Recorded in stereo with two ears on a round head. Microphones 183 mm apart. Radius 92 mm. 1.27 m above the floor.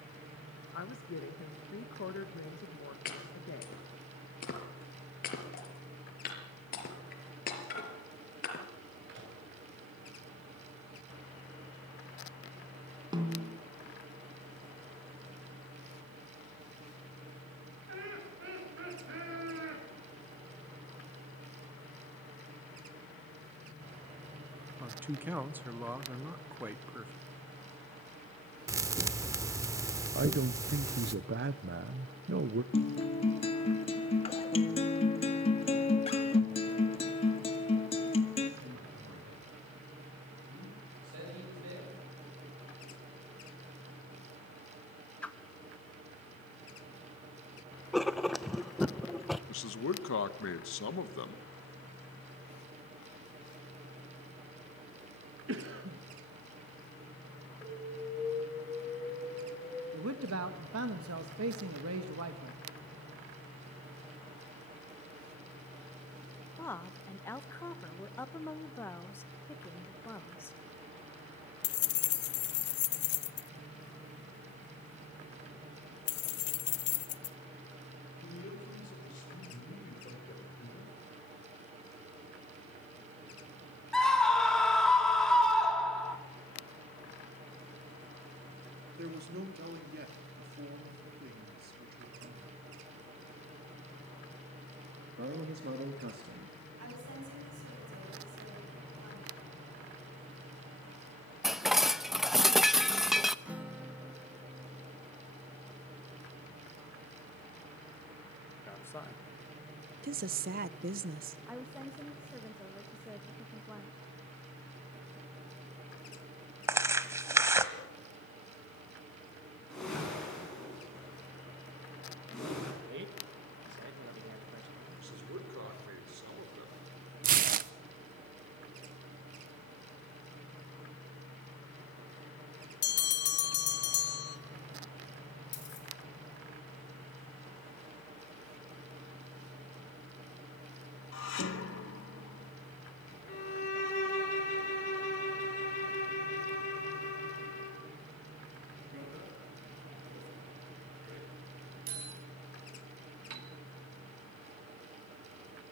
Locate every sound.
0.7 s a woman speaking: 70° left (ahead or behind), 1.1 m
3.0 s chopping: 50° left (ahead or behind), 4.5 m
9.1 s a microwave: 65° right (ahead or behind), 6 m
13.1 s a snare drum: 25° right (ahead or behind), 3.5 m
17.9 s laughter: 55° right (ahead or behind), 7 m
24.8 s a man speaking: 10° right (ahead or behind), 0.9 m
28.7 s a thud: 15° right (ahead or behind), 1.1 m
30.1 s a man speaking: 55° right (ahead or behind), 0.6 m
32.7 s a guitar: 30° left (ahead or behind), 1.9 m
38.6 s a man speaking: 75° right (ahead or behind), 7.5 m
45.2 s a whoosh: 5° left (ahead or behind), 0.7 m
47.9 s writing: centre (ahead or behind), 0.5 m
49.5 s a man speaking: 75° left (ahead or behind), 1.1 m
55.5 s a cough: 65° right (ahead or behind), 1.8 m
57.6 s an alarm: 15° right (ahead or behind), 8.5 m
59.9 s a man speaking: 80° right, 1.2 m
66.6 s a woman speaking: 10° left (ahead or behind), 0.9 m
71.6 s keys jangling: 60° left (ahead or behind), 0.9 m
78.2 s a man speaking: 40° left (ahead or behind), 5.5 m
83.9 s a scream: 5° left (ahead or behind), 3.5 m
88.9 s a man speaking: 50° right (ahead or behind), 3 m
95.2 s a man speaking: 50° right (ahead or behind), 1.7 m
96.8 s a woman speaking: 75° right (ahead or behind), 8 m
101.4 s dishes clattering: centre (ahead or behind), 0.8 m
103.5 s a guitar: 5° right (ahead or behind), 0.8 m
108.7 s a man speaking: 10° left (ahead or behind), 1.8 m
110.0 s a woman speaking: 45° right (ahead or behind), 0.7 m
111.5 s a woman speaking: 5° right (ahead or behind), 1.1 m
116.7 s tearing paper: 15° right (ahead or behind), 1.1 m
119.7 s a whoosh: 5° left (ahead or behind), 8.5 m
122.8 s a man speaking: 60° right (ahead or behind), 2 m
125.0 s a man speaking: 75° right (ahead or behind), 3.5 m
127.2 s tearing paper: 45° right (ahead or behind), 0.7 m
132.8 s a bell: 55° left (ahead or behind), 2 m
135.5 s a dropped coin: 40° left (ahead or behind), 9.5 m
141.1 s dishes clattering: 65° left (ahead or behind), 1.5 m
143.3 s a violin: 40° left (ahead or behind), 9.5 m
148.9 s a bicycle bell: 45° right (ahead or behind), 7.5 m
153.3 s a piano: 85° right, 2.5 m